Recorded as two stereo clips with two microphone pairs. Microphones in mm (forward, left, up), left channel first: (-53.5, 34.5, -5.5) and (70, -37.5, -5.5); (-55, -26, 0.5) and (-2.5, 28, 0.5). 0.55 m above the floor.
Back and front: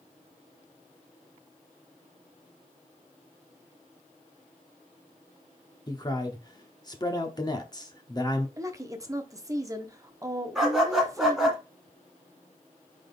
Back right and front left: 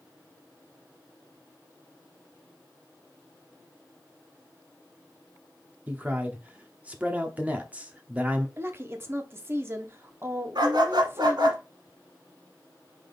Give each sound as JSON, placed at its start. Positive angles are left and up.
{"t": 5.9, "sound": "a man speaking", "azimuth_deg": 105, "distance_m": 0.8}
{"t": 8.6, "sound": "a woman speaking", "azimuth_deg": 20, "distance_m": 0.7}
{"t": 10.6, "sound": "a dog barking", "azimuth_deg": 60, "distance_m": 1.6}